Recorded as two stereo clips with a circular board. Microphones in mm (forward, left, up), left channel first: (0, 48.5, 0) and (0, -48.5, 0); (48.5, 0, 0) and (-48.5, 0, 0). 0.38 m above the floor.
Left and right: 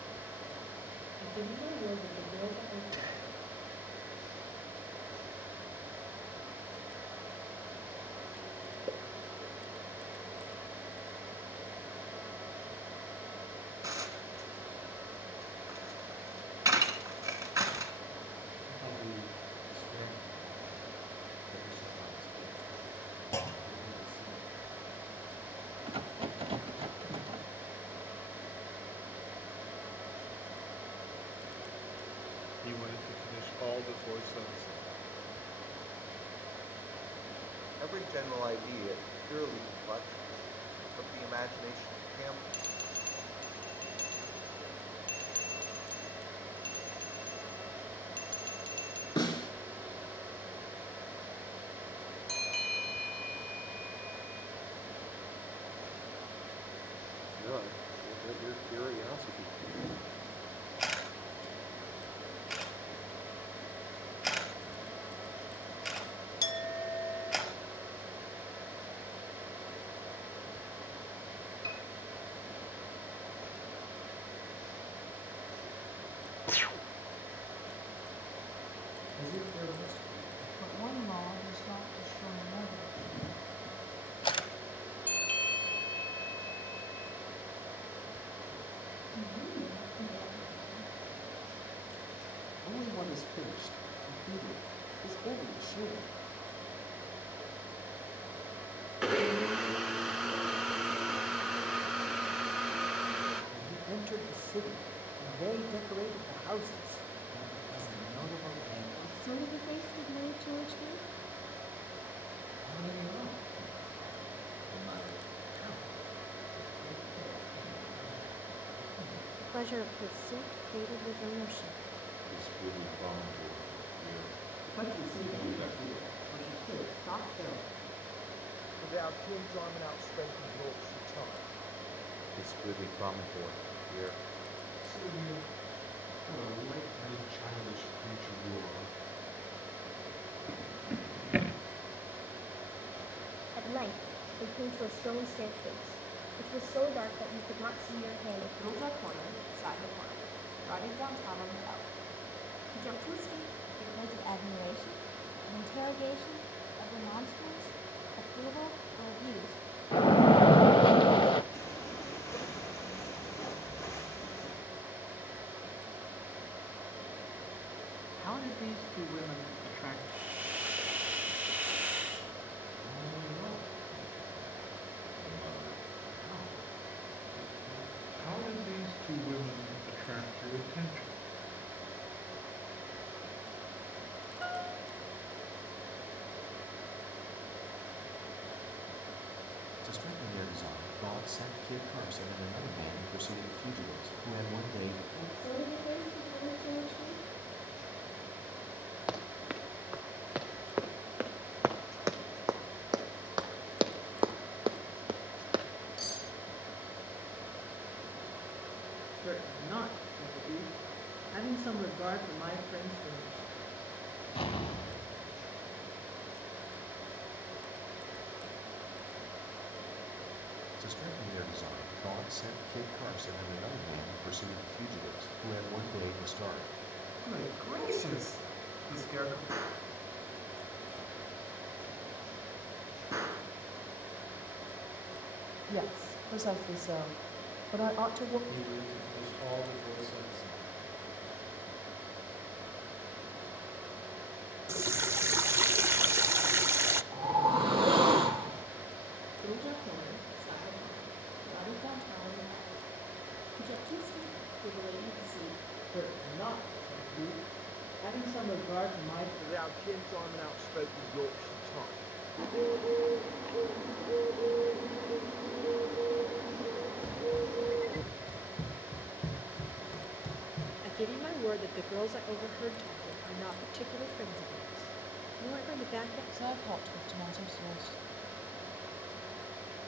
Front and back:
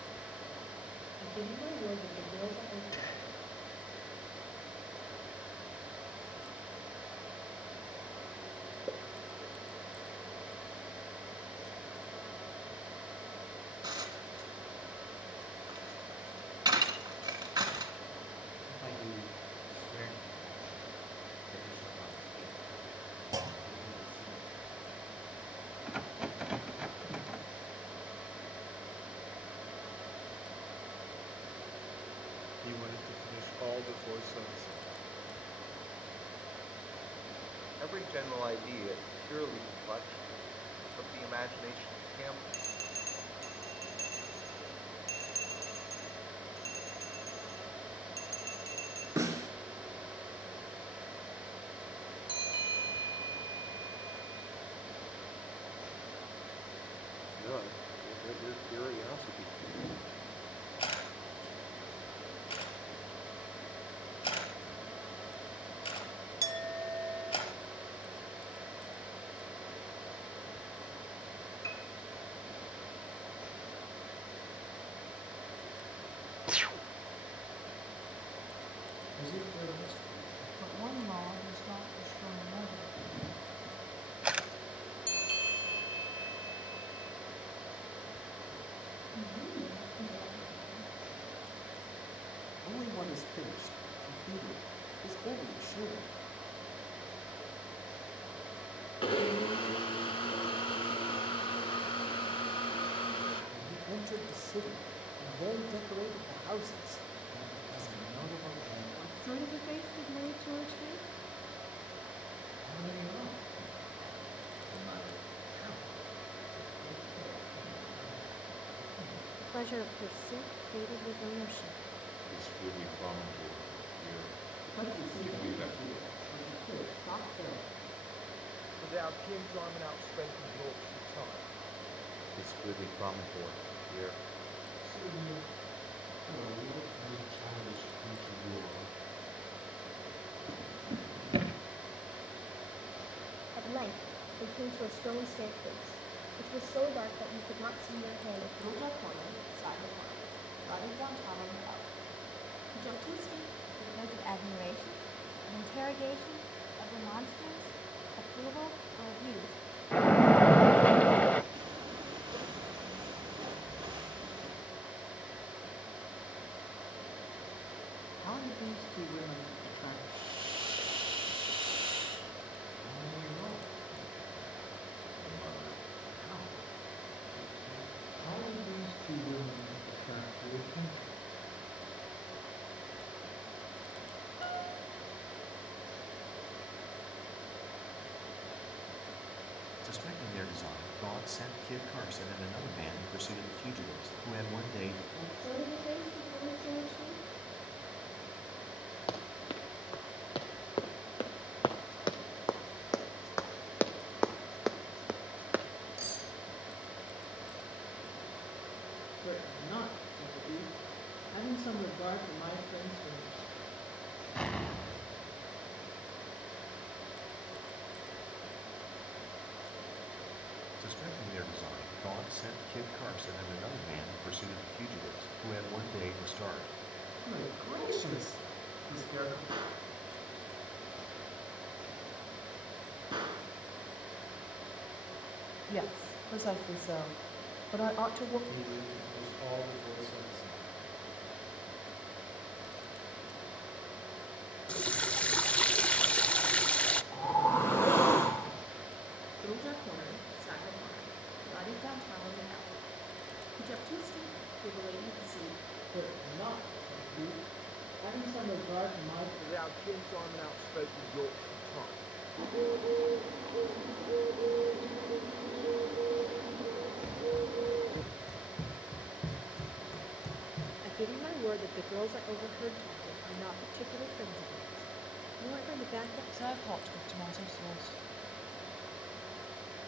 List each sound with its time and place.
1.2 s a woman speaking: 85° right, 7.5 m
2.9 s whispering: 50° right, 5.5 m
8.9 s a pop: 95° right, 1.6 m
13.8 s dishes clattering: 140° right, 3 m
18.7 s a man speaking: 75° right, 6.5 m
23.3 s a clunk: 140° left, 0.5 m
25.9 s a rattle: 100° right, 0.5 m
32.6 s a man speaking: 140° left, 1.4 m
37.8 s a man speaking: 115° right, 1.6 m
42.5 s a bell: 55° right, 3.5 m
49.2 s a snare drum: 125° left, 4 m
52.3 s a bell: 5° left, 2.5 m
57.2 s a man speaking: 50° right, 1.6 m
59.6 s a camera shutter: 5° right, 5.5 m
66.4 s a clink: 130° left, 1.5 m
71.6 s a piano: 55° right, 3.5 m
76.5 s a gunshot: 120° left, 0.5 m
79.2 s a man speaking: 25° right, 7.5 m
80.6 s a woman speaking: 130° left, 2.5 m
83.0 s a camera shutter: 105° left, 1.4 m
85.1 s a bell: 20° left, 3 m
89.1 s a woman speaking: 55° left, 9.5 m
92.7 s a man speaking: 55° left, 3.5 m
99.0 s a blender: 5° right, 4.5 m
103.5 s a man speaking: 155° right, 2 m
109.0 s a woman speaking: 75° left, 3.5 m
112.6 s a man speaking: 130° right, 7 m
119.4 s a woman speaking: 45° right, 0.8 m
122.3 s a man speaking: 90° right, 6.5 m
124.7 s a woman speaking: 25° left, 4 m
128.8 s a man speaking: 115° left, 1.4 m
132.4 s a man speaking: 135° right, 1.2 m
134.8 s a man speaking: 175° right, 6.5 m
140.5 s a drawer: 165° right, 4.5 m
143.6 s a woman speaking: 145° right, 1.5 m
148.6 s a woman speaking: 155° right, 4 m
153.9 s a woman speaking: 70° left, 2.5 m
159.9 s a splash: 70° left, 0.7 m
161.5 s breathing: 150° left, 5.5 m
168.2 s a man speaking: 15° left, 3.5 m
170.1 s a hiss: 160° right, 5 m
172.8 s a man speaking: 95° right, 4 m
178.2 s a man speaking: 10° right, 6 m
184.4 s a piano: 10° right, 5 m
189.8 s a man speaking: 90° right, 3 m
195.2 s a woman speaking: 75° left, 7.5 m
199.1 s running footsteps: 15° right, 3 m; by 205.7 s 115° right, 1.4 m
206.0 s cutlery clinking: 120° left, 5.5 m
209.2 s a woman speaking: 25° right, 4.5 m
214.3 s an explosion: 80° left, 0.8 m
220.8 s a man speaking: 110° right, 2.5 m
227.2 s a man speaking: 145° right, 4 m
229.5 s a gunshot: 145° right, 1.8 m
235.7 s a woman speaking: 65° right, 2 m
238.5 s a man speaking: 135° right, 7.5 m
244.7 s a running tap: 60° right, 0.5 m
247.1 s a whoosh: 65° right, 3 m
249.4 s a woman speaking: 90° right, 4.5 m
255.9 s a woman speaking: 150° left, 7 m
259.4 s a man speaking: 25° left, 0.8 m
262.4 s a bird: 155° right, 0.6 m
267.0 s running footsteps: 70° left, 5.5 m; by 270.7 s 45° left, 4 m
270.8 s a woman speaking: 175° left, 1.2 m
276.3 s a woman speaking: 80° right, 1.8 m